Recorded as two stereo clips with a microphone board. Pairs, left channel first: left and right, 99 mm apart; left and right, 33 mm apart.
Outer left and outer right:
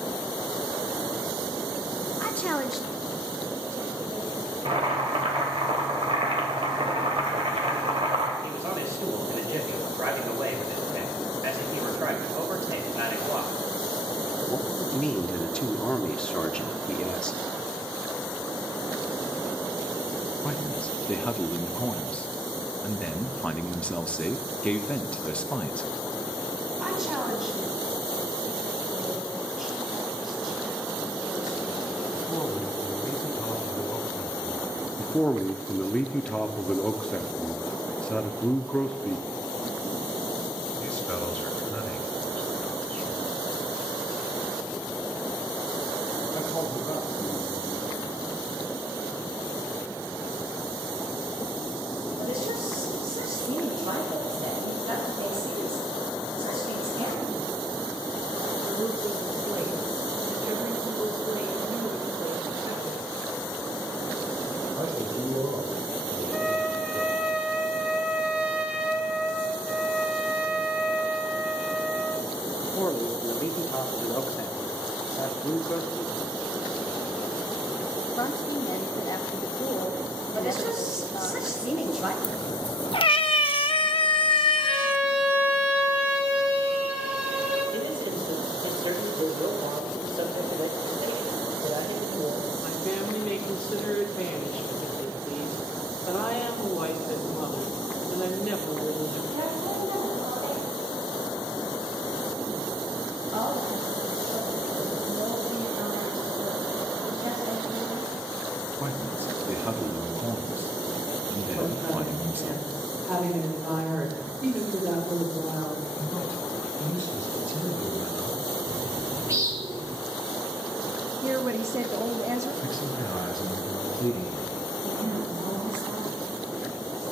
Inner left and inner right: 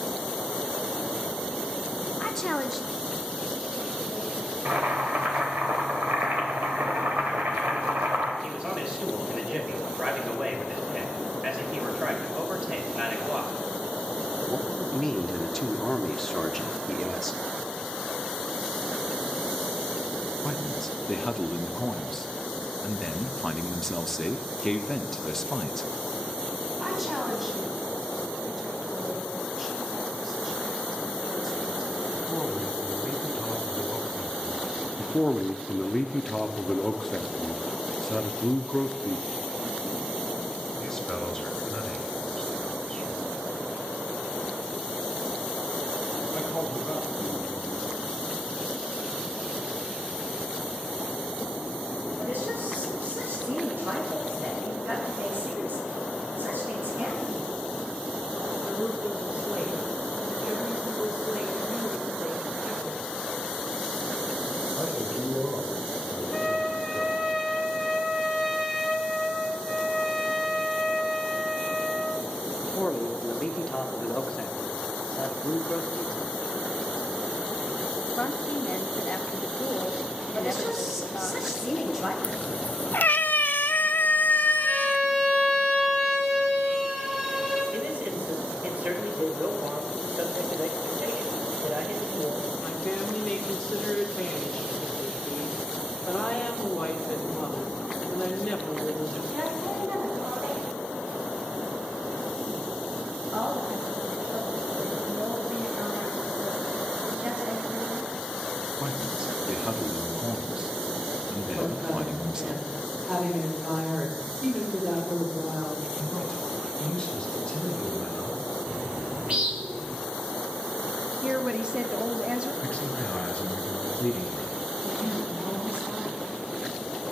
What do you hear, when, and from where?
2.2 s a woman speaking: 25° left (ahead or behind), 0.9 m; by 4.5 s 35° right (ahead or behind), 2.5 m
4.7 s boiling: 70° right (ahead or behind), 2 m
8.4 s a man speaking: 30° right (ahead or behind), 2.5 m
14.5 s a man speaking: 10° left (ahead or behind), 1.1 m
20.4 s a man speaking: 10° left (ahead or behind), 0.7 m
26.8 s a woman speaking: 5° right (ahead or behind), 4 m
32.1 s a man speaking: 25° left (ahead or behind), 1.8 m
35.0 s a man speaking: 10° left (ahead or behind), 0.7 m
40.8 s a man speaking: 10° left (ahead or behind), 2 m
46.3 s a man speaking: 40° left (ahead or behind), 4.5 m
52.2 s a woman speaking: 75° right (ahead or behind), 7 m
58.6 s a woman speaking: 35° right (ahead or behind), 6.5 m
64.8 s a man speaking: 35° right (ahead or behind), 3 m
66.3 s a trumpet: 10° right (ahead or behind), 1.2 m
72.6 s a man speaking: 25° left (ahead or behind), 1.1 m
78.2 s a woman speaking: 40° left (ahead or behind), 1.4 m
80.3 s a woman speaking: 10° right (ahead or behind), 3 m
82.2 s a cat meowing: 60° left (ahead or behind), 0.5 m
84.6 s a violin: 15° right (ahead or behind), 7.5 m
87.7 s a man speaking: 50° right (ahead or behind), 2.5 m
92.6 s a woman speaking: 10° left (ahead or behind), 1.8 m
99.3 s a woman speaking: 70° right (ahead or behind), 4.5 m
103.3 s a woman speaking: 45° right (ahead or behind), 2.5 m
108.8 s a man speaking: 20° right (ahead or behind), 0.9 m
111.5 s a woman speaking: 30° right (ahead or behind), 7.5 m
116.0 s a man speaking: 20° left (ahead or behind), 6.5 m
118.7 s a bird: 30° right (ahead or behind), 2 m
121.2 s a woman speaking: 30° right (ahead or behind), 0.9 m
122.6 s a man speaking: 40° left (ahead or behind), 3.5 m
124.8 s a woman speaking: 60° right (ahead or behind), 4 m